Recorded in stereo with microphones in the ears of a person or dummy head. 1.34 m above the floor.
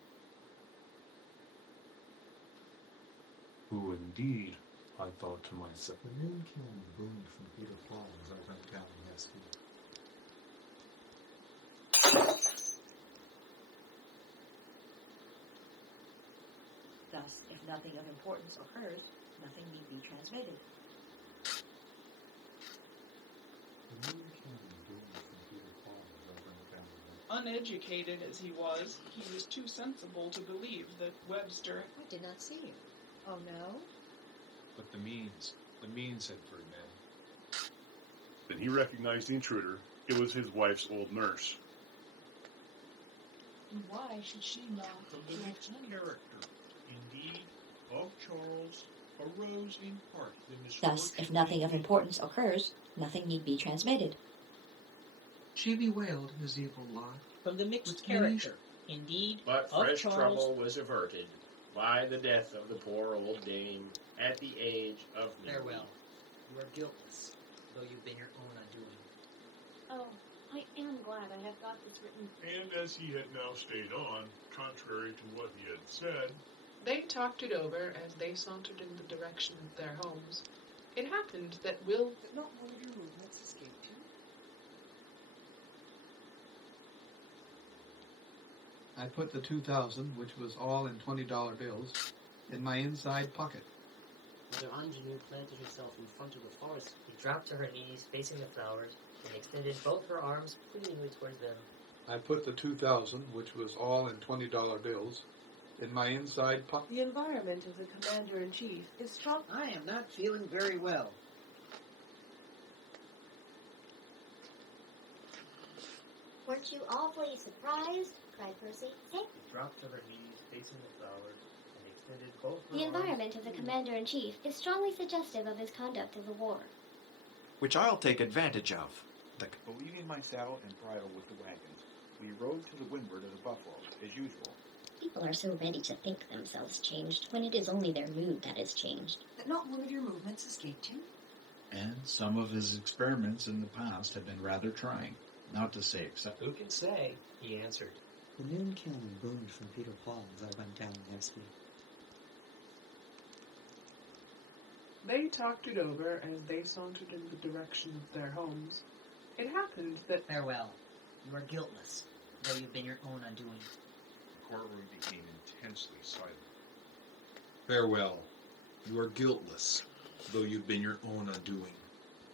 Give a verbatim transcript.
Who indeed, I thought to myself. The name killing boomed from Peter Paul as I went down the escalator. Thus, if nothing of importance occurs, nothing need be transmitted. The name killing boomed from Peter Paul as I went down the escalator. Uneducated as he was, he was too sensible to believe that Webster... I did not see you. Oh, no? But the means, the means, said Ferdinand. Then he recognized the intruder. It was his wife's old nurse. And why should she not have been character? Indeed, of Charles arose in part the misfortune. Thus, if nothing of importance occurs, nothing need be transmitted. She bewailed his evil lot. From the mixed character, indeed, but fresh Charles... trouble was averted by the death of the poor old dame at the age of ninety. Farewell. You are guiltless, though you've been your own undoing. Oh, I am glad I have got this written. And as he had now stayed on, contrary to what he had said, they talked it over as they sauntered in the direction of their homes. It happened that Will... Did not one of your movements escape you? I put the two thousand, which was all in twenty dollar bills, in my inside pocket. Mother Ingenue planted herself in front of the forest. She dropped to her knees, facing the flowers, and extended both her arms pleadingly towards them. I put the two thousand, which was all in twenty dollar bills, in my inside pocket. The environment of the Commander-in-Chief is strong. I am not feeling very well. Weren't you awfully surprised? Cried Percy. Say? She dropped to her knees, facing the flowers, and extended both her The environment of the Commander-in-Chief is strongly suggestive of his conduct of the war. Which I'll take advantage of. The... But leaving my saddle and bridle with the wagons, we rode to the windward of the buffalo, as usual. People are so ready to think themselves changed, when it is only their mood that is changed. That not one of your movements escaped you? And some of his experiments in the past have been rather trying. Not to say except... Who can say? He answered. The noon killing boomed from Peter Paul as I went down the escalator. They talked it over as they sauntered in the direction of their homes. It happened that... Farewell. You are guiltless, though you've been your own undoing. The courtroom became intensely silent. Farewell. You are guiltless, though you've been your own undoing.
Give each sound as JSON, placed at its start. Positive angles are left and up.
{"t": 3.7, "sound": "a man speaking", "side_deg": 15, "distance_m": 0.7}
{"t": 6.0, "sound": "a man speaking", "side_deg": 70, "distance_m": 0.9}
{"t": 11.9, "sound": "breaking glass", "side_deg": 5, "distance_m": 1.4}
{"t": 17.1, "sound": "a woman speaking", "side_deg": -10, "distance_m": 0.8}
{"t": 23.9, "sound": "a man speaking", "side_deg": -50, "distance_m": 0.8}
{"t": 27.3, "sound": "a woman speaking", "side_deg": 35, "distance_m": 0.9}
{"t": 32.0, "sound": "a woman speaking", "side_deg": 20, "distance_m": 0.5}
{"t": 34.8, "sound": "a man speaking", "side_deg": 0, "distance_m": 0.7}
{"t": 38.5, "sound": "a man speaking", "side_deg": -50, "distance_m": 0.5}
{"t": 43.7, "sound": "a woman speaking", "side_deg": 0, "distance_m": 1.3}
{"t": 45.1, "sound": "a man speaking", "side_deg": -55, "distance_m": 0.7}
{"t": 50.8, "sound": "a woman speaking", "side_deg": -35, "distance_m": 0.5}
{"t": 55.6, "sound": "a woman speaking", "side_deg": 0, "distance_m": 1.4}
{"t": 57.5, "sound": "a man speaking", "side_deg": 30, "distance_m": 0.6}
{"t": 59.5, "sound": "a man speaking", "side_deg": -50, "distance_m": 0.9}
{"t": 65.5, "sound": "a man speaking", "side_deg": -55, "distance_m": 0.7}
{"t": 69.9, "sound": "a woman speaking", "side_deg": -10, "distance_m": 0.7}
{"t": 72.4, "sound": "a man speaking", "side_deg": -70, "distance_m": 1.3}
{"t": 76.8, "sound": "a woman speaking", "side_deg": 0, "distance_m": 1.1}
{"t": 82.2, "sound": "a woman speaking", "side_deg": -40, "distance_m": 0.6}
{"t": 89.0, "sound": "a man speaking", "side_deg": 0, "distance_m": 1.4}
{"t": 94.5, "sound": "a woman speaking", "side_deg": -65, "distance_m": 1.2}
{"t": 97.1, "sound": "a man speaking", "side_deg": -75, "distance_m": 1.0}
{"t": 102.1, "sound": "a man speaking", "side_deg": -25, "distance_m": 0.7}
{"t": 106.9, "sound": "a woman speaking", "side_deg": 20, "distance_m": 0.9}
{"t": 109.5, "sound": "a man speaking", "side_deg": -35, "distance_m": 1.1}
{"t": 116.5, "sound": "a woman speaking", "side_deg": -10, "distance_m": 1.1}
{"t": 119.3, "sound": "a man speaking", "side_deg": 10, "distance_m": 1.1}
{"t": 122.7, "sound": "a woman speaking", "side_deg": -5, "distance_m": 0.8}
{"t": 127.6, "sound": "a man speaking", "side_deg": 60, "distance_m": 0.5}
{"t": 129.7, "sound": "a man speaking", "side_deg": -10, "distance_m": 0.6}
{"t": 135.0, "sound": "a woman speaking", "side_deg": -40, "distance_m": 0.6}
{"t": 139.4, "sound": "a woman speaking", "side_deg": 10, "distance_m": 1.2}
{"t": 141.7, "sound": "a man speaking", "side_deg": -45, "distance_m": 1.1}
{"t": 146.4, "sound": "a man speaking", "side_deg": -70, "distance_m": 1.1}
{"t": 148.4, "sound": "a man speaking", "side_deg": 35, "distance_m": 0.6}
{"t": 155.0, "sound": "a woman speaking", "side_deg": 15, "distance_m": 1.1}
{"t": 160.3, "sound": "a man speaking", "side_deg": -5, "distance_m": 1.3}
{"t": 164.3, "sound": "a man speaking", "side_deg": 50, "distance_m": 0.7}
{"t": 167.7, "sound": "a man speaking", "side_deg": 50, "distance_m": 0.5}